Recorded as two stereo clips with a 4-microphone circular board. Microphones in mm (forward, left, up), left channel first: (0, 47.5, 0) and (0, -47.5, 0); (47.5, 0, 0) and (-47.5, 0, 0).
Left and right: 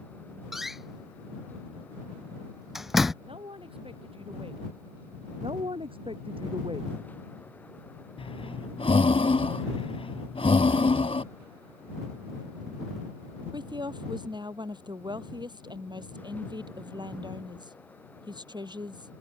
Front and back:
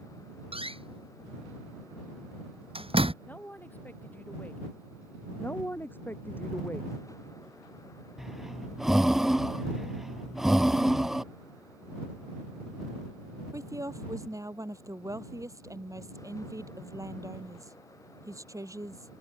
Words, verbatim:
No one expected you to wait. No one expected you to wait. Frithiof was now one of the wealthiest and most envied of landowners. His treasures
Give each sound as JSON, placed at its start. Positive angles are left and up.
{"t": 0.5, "sound": "a door slam", "azimuth_deg": -175}
{"t": 3.2, "sound": "a man speaking", "azimuth_deg": -75}
{"t": 5.4, "sound": "a man speaking", "azimuth_deg": -70}
{"t": 8.2, "sound": "breathing", "azimuth_deg": 95}
{"t": 13.5, "sound": "a woman speaking", "azimuth_deg": -130}